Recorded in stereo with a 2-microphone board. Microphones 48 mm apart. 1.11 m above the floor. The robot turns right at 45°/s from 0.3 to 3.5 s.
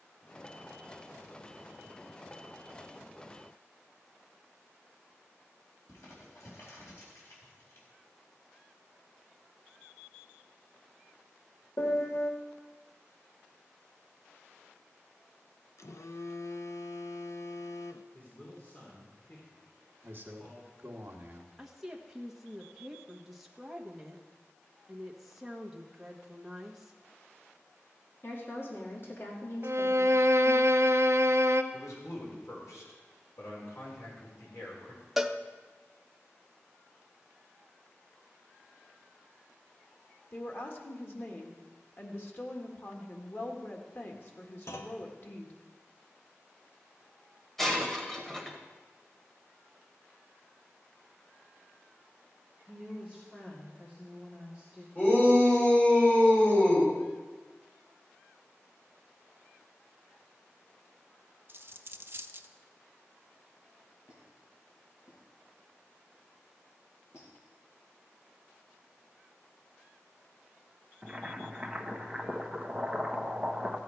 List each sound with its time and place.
5.9 s crumpling: 75° left (ahead or behind), 4 m
11.8 s a piano: 70° left (ahead or behind), 1.7 m
15.8 s a phone buzzing: 75° left (ahead or behind), 0.5 m
18.1 s a man speaking: 30° left (ahead or behind), 3 m
20.0 s a man speaking: 45° right (ahead or behind), 1.5 m
21.6 s a woman speaking: 5° right (ahead or behind), 1.5 m
28.2 s a woman speaking: 55° left (ahead or behind), 2.5 m
29.6 s a violin: 60° right (ahead or behind), 0.6 m
31.7 s a man speaking: 80° left, 4.5 m
35.2 s a cowbell: 5° right (ahead or behind), 0.6 m
40.3 s a woman speaking: 45° left (ahead or behind), 1.7 m
44.7 s a clunk: 65° left (ahead or behind), 1.0 m
47.6 s breaking glass: 5° left (ahead or behind), 1.5 m
52.7 s a woman speaking: 30° left (ahead or behind), 2.5 m
55.0 s a shout: 35° left (ahead or behind), 6.5 m
61.5 s a dropped coin: 55° right (ahead or behind), 0.6 m
64.1 s a squeak: 65° left (ahead or behind), 4.5 m
71.0 s boiling: 10° right (ahead or behind), 1.1 m